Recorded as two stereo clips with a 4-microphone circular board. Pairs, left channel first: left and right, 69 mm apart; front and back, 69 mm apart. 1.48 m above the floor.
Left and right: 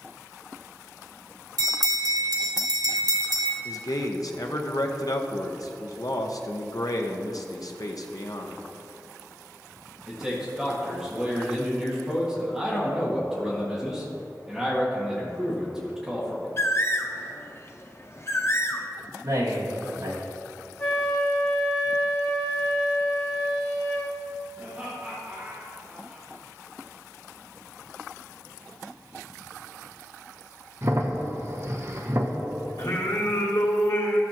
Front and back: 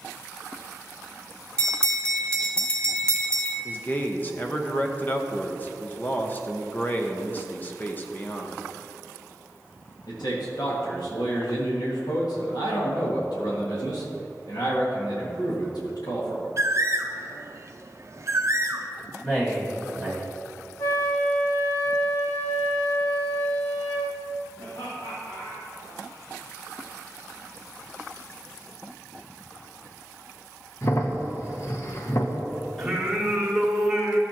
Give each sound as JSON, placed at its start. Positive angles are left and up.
{"t": 1.6, "sound": "a bell", "azimuth_deg": -75, "distance_m": 1.2}
{"t": 3.6, "sound": "a man speaking", "azimuth_deg": 60, "distance_m": 0.8}
{"t": 10.1, "sound": "a man speaking", "azimuth_deg": -5, "distance_m": 2.0}
{"t": 16.6, "sound": "a bird", "azimuth_deg": 135, "distance_m": 0.6}
{"t": 19.2, "sound": "a man speaking", "azimuth_deg": -65, "distance_m": 2.5}
{"t": 20.8, "sound": "a flute", "azimuth_deg": 20, "distance_m": 3.5}
{"t": 24.6, "sound": "laughter", "azimuth_deg": -25, "distance_m": 2.0}
{"t": 30.8, "sound": "a crack", "azimuth_deg": -40, "distance_m": 0.9}
{"t": 32.8, "sound": "singing", "azimuth_deg": 95, "distance_m": 2.0}